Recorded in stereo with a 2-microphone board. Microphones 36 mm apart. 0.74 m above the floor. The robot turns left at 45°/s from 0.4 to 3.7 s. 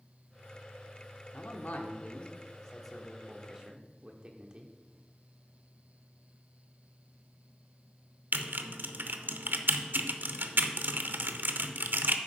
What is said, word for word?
"Not on mine, please," said Sir Leopold Fisher, with dignity.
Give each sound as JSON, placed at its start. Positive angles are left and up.
{"t": 1.3, "sound": "a man speaking", "azimuth_deg": 75, "distance_m": 1.4}
{"t": 8.3, "sound": "typing on a keyboard", "side_deg": -70, "distance_m": 0.7}